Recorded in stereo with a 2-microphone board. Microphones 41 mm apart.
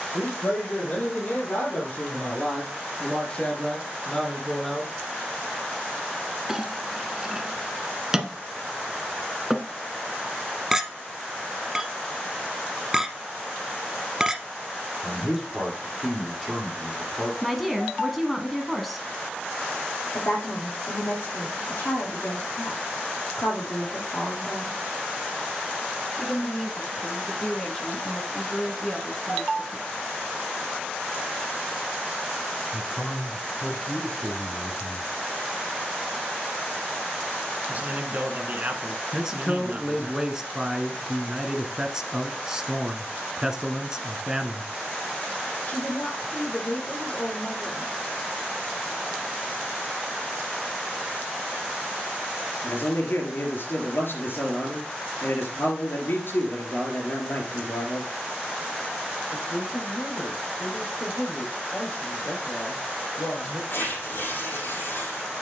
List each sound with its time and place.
0.1 s a man speaking: 40° left (ahead or behind), 5 m; by 4.9 s centre (ahead or behind), 2 m
6.5 s a clink: 15° right (ahead or behind), 0.9 m
10.7 s a clink: 15° right (ahead or behind), 0.8 m
15.0 s a man speaking: centre (ahead or behind), 4 m
17.4 s a woman speaking: centre (ahead or behind), 1.1 m
20.1 s a woman speaking: 45° left (ahead or behind), 5.5 m
26.2 s a woman speaking: 15° left (ahead or behind), 1.8 m
32.7 s a man speaking: 10° left (ahead or behind), 1.5 m
37.7 s a man speaking: 45° right (ahead or behind), 1.5 m
39.1 s a man speaking: 15° right (ahead or behind), 1.4 m
45.6 s a woman speaking: 35° left (ahead or behind), 4 m
52.6 s a man speaking: 60° left (ahead or behind), 3 m
59.3 s a woman speaking: 55° left (ahead or behind), 4.5 m
63.7 s tearing paper: 60° left (ahead or behind), 4 m